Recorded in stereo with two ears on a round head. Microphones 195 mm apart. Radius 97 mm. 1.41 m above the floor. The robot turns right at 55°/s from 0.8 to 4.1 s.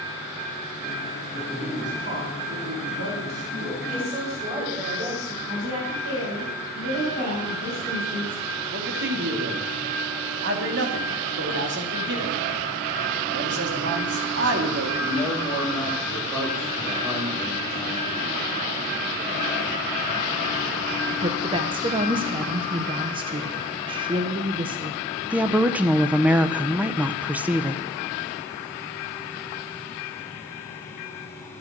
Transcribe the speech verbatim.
Okay, so swallow paradox masih aku kere. Giri ka ang species. Continue. After nothing, till as of beginning. Princess Hans, I will in no format reproach the unimitated. Look, the Mastodon is heading to a downstream. Really, this is. The Aboriginal of America might not perceive it.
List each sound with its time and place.
1.3 s a man speaking: 175° left, 3.5 m; by 3.8 s 55° right, 3.5 m
3.9 s a woman speaking: 15° right (ahead or behind), 6.5 m; by 5.3 s 30° right (ahead or behind), 6.5 m
5.5 s a woman speaking: 70° right (ahead or behind), 6.5 m
8.7 s a man speaking: 55° right (ahead or behind), 2.5 m
15.0 s a man speaking: 5° right (ahead or behind), 3 m
21.1 s a woman speaking: 25° right (ahead or behind), 1.0 m
25.3 s a woman speaking: 5° right (ahead or behind), 0.6 m